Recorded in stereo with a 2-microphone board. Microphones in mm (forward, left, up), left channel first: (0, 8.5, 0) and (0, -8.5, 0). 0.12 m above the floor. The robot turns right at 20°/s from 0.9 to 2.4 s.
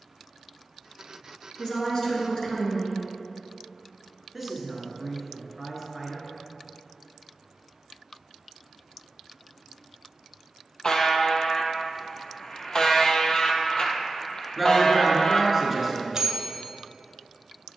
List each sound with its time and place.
1.6 s a woman speaking: 35° left (ahead or behind), 1.6 m
4.3 s a man speaking: 5° right (ahead or behind), 1.3 m
10.8 s a buzzer: 45° left (ahead or behind), 0.6 m
14.6 s a woman speaking: centre (ahead or behind), 1.5 m
16.1 s a bell: 35° right (ahead or behind), 0.8 m